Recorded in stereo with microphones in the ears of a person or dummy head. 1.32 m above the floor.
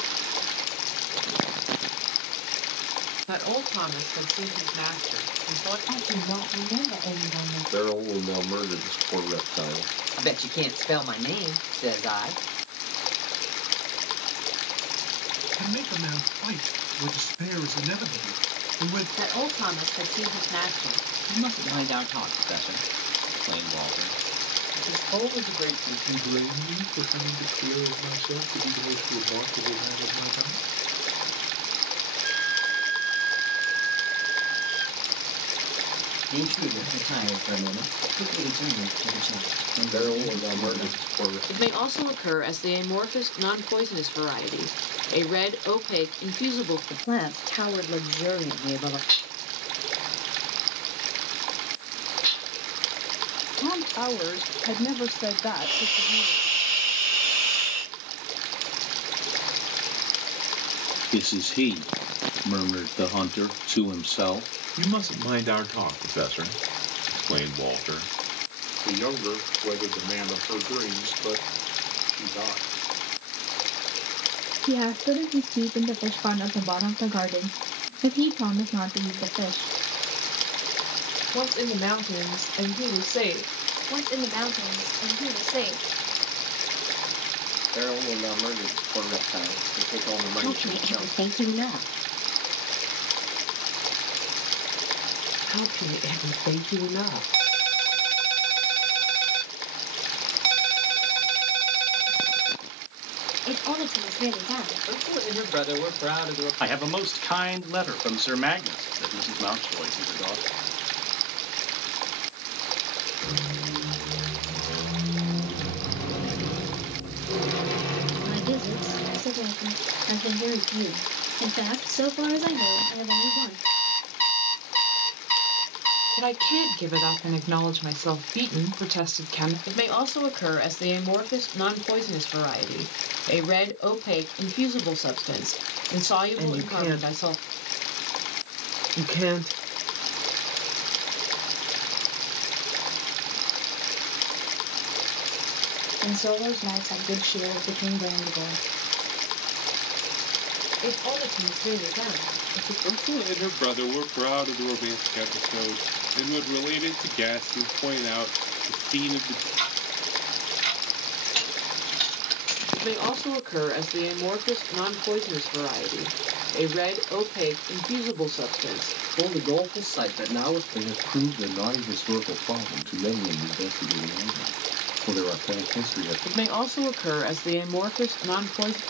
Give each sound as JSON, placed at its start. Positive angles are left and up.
{"t": 3.3, "sound": "a woman speaking", "side_deg": -80, "distance_m": 1.1}
{"t": 5.9, "sound": "a woman speaking", "side_deg": 15, "distance_m": 2.5}
{"t": 7.7, "sound": "a man speaking", "side_deg": 0, "distance_m": 1.2}
{"t": 10.2, "sound": "a man speaking", "side_deg": 20, "distance_m": 0.9}
{"t": 15.6, "sound": "a man speaking", "side_deg": -80, "distance_m": 1.2}
{"t": 19.2, "sound": "a woman speaking", "side_deg": -25, "distance_m": 2.0}
{"t": 21.3, "sound": "a man speaking", "side_deg": -30, "distance_m": 1.1}
{"t": 24.8, "sound": "a man speaking", "side_deg": -10, "distance_m": 2.5}
{"t": 26.1, "sound": "a man speaking", "side_deg": -80, "distance_m": 0.8}
{"t": 32.2, "sound": "a flute", "side_deg": -45, "distance_m": 0.7}
{"t": 36.3, "sound": "a man speaking", "side_deg": -40, "distance_m": 1.5}
{"t": 39.9, "sound": "a man speaking", "side_deg": 20, "distance_m": 1.3}
{"t": 41.5, "sound": "a woman speaking", "side_deg": 60, "distance_m": 0.6}
{"t": 46.9, "sound": "a woman speaking", "side_deg": 40, "distance_m": 0.7}
{"t": 49.1, "sound": "dishes clattering", "side_deg": 15, "distance_m": 2.5}
{"t": 53.6, "sound": "a woman speaking", "side_deg": 15, "distance_m": 0.6}
{"t": 55.6, "sound": "a hiss", "side_deg": -25, "distance_m": 1.8}
{"t": 61.1, "sound": "a man speaking", "side_deg": 35, "distance_m": 0.6}
{"t": 64.8, "sound": "a man speaking", "side_deg": -60, "distance_m": 0.9}
{"t": 68.8, "sound": "a man speaking", "side_deg": -10, "distance_m": 1.9}
{"t": 74.7, "sound": "a woman speaking", "side_deg": -20, "distance_m": 0.5}
{"t": 81.3, "sound": "a woman speaking", "side_deg": 25, "distance_m": 1.2}
{"t": 83.9, "sound": "a woman speaking", "side_deg": -15, "distance_m": 1.1}
{"t": 87.8, "sound": "a man speaking", "side_deg": -10, "distance_m": 1.3}
{"t": 90.4, "sound": "a woman speaking", "side_deg": 35, "distance_m": 0.6}
{"t": 95.5, "sound": "a woman speaking", "side_deg": 50, "distance_m": 0.7}
{"t": 97.3, "sound": "a ringtone", "side_deg": -75, "distance_m": 0.8}
{"t": 103.5, "sound": "a woman speaking", "side_deg": -10, "distance_m": 1.6}
{"t": 104.9, "sound": "a man speaking", "side_deg": -15, "distance_m": 1.9}
{"t": 106.6, "sound": "a man speaking", "side_deg": -5, "distance_m": 1.0}
{"t": 113.2, "sound": "a squeak", "side_deg": 15, "distance_m": 1.9}
{"t": 118.2, "sound": "a woman speaking", "side_deg": -60, "distance_m": 1.3}
{"t": 122.6, "sound": "an alarm clock", "side_deg": 5, "distance_m": 2.0}
{"t": 126.2, "sound": "a woman speaking", "side_deg": -80, "distance_m": 0.9}
{"t": 129.7, "sound": "a woman speaking", "side_deg": 70, "distance_m": 0.7}
{"t": 136.4, "sound": "a woman speaking", "side_deg": -15, "distance_m": 0.5}
{"t": 146.0, "sound": "a woman speaking", "side_deg": 10, "distance_m": 1.2}
{"t": 150.8, "sound": "a woman speaking", "side_deg": 25, "distance_m": 1.2}
{"t": 152.8, "sound": "a man speaking", "side_deg": 40, "distance_m": 0.6}
{"t": 159.6, "sound": "ticking", "side_deg": -45, "distance_m": 0.6}
{"t": 161.2, "sound": "a dropped coin", "side_deg": 0, "distance_m": 1.6}
{"t": 162.7, "sound": "a woman speaking", "side_deg": -25, "distance_m": 1.9}
{"t": 169.2, "sound": "a man speaking", "side_deg": -20, "distance_m": 2.5}
{"t": 170.7, "sound": "a man speaking", "side_deg": -10, "distance_m": 0.8}
{"t": 176.2, "sound": "a woman speaking", "side_deg": 10, "distance_m": 0.7}